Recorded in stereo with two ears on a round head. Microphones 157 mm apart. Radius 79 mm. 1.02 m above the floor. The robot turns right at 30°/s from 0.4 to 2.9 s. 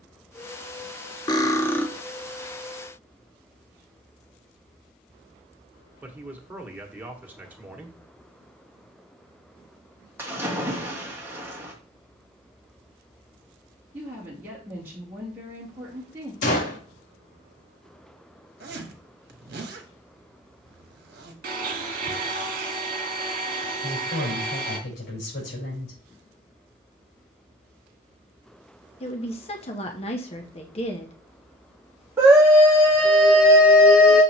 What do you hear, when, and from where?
1.3 s cutlery clinking: 25° left (ahead or behind), 0.6 m; by 1.9 s 10° left (ahead or behind), 0.6 m
6.0 s a man speaking: 10° right (ahead or behind), 1.1 m
10.2 s a splash: 15° right (ahead or behind), 1.7 m
13.9 s a woman speaking: 10° right (ahead or behind), 1.9 m
16.4 s a gunshot: 45° left (ahead or behind), 1.4 m
18.6 s a zipper: 65° right (ahead or behind), 1.3 m
21.4 s a blender: 55° right (ahead or behind), 1.7 m
23.8 s a woman speaking: 70° left (ahead or behind), 4 m
29.0 s a woman speaking: 35° left (ahead or behind), 0.9 m
32.2 s a scream: 15° right (ahead or behind), 1.7 m